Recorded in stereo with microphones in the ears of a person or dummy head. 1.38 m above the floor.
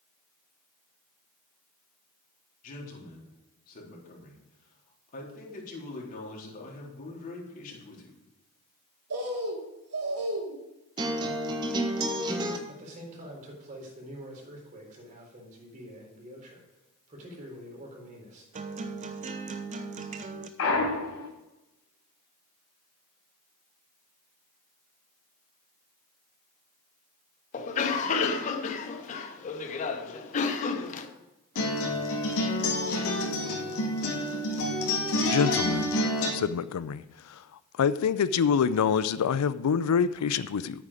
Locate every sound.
2.6 s a man speaking: 45° left (ahead or behind), 4 m
9.1 s a bird: 75° right (ahead or behind), 2 m
11.0 s a guitar: 25° right (ahead or behind), 1.4 m
12.7 s a man speaking: 40° right (ahead or behind), 4 m
18.6 s a guitar: 40° right (ahead or behind), 0.7 m
20.6 s a clunk: 70° left (ahead or behind), 3 m
27.5 s a cough: 40° left (ahead or behind), 1.7 m
31.6 s a guitar: 65° left (ahead or behind), 2.5 m
35.3 s a man speaking: 80° left, 0.6 m